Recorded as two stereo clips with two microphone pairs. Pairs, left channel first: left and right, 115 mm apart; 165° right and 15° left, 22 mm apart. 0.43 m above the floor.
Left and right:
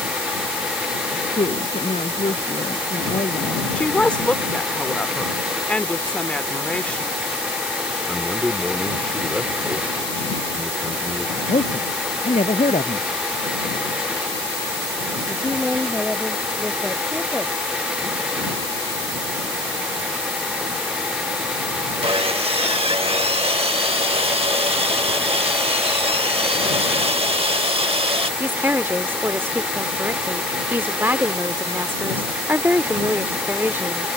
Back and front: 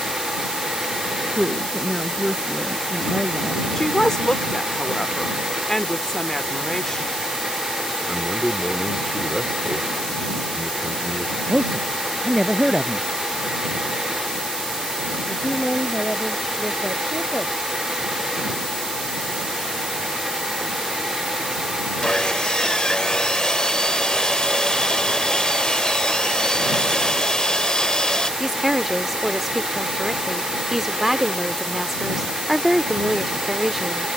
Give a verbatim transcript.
food, but now here she didn't know that. She was looked at, however, and with some admiration. On Monday morning, she left Hope in the company of... Hope? I never heard of him. The two men, however, were quite cheerful. These carriages, or to speak more correctly, these wagon loads of maskers, are very familiar to Parisians.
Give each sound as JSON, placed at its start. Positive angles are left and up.
{"t": 1.3, "sound": "a woman speaking", "azimuth_deg": 90}
{"t": 3.8, "sound": "a woman speaking", "azimuth_deg": 160}
{"t": 8.1, "sound": "a man speaking", "azimuth_deg": 165}
{"t": 11.5, "sound": "a man speaking", "azimuth_deg": 90}
{"t": 15.3, "sound": "a woman speaking", "azimuth_deg": -175}
{"t": 22.0, "sound": "sawing", "azimuth_deg": -115}
{"t": 28.4, "sound": "a woman speaking", "azimuth_deg": -40}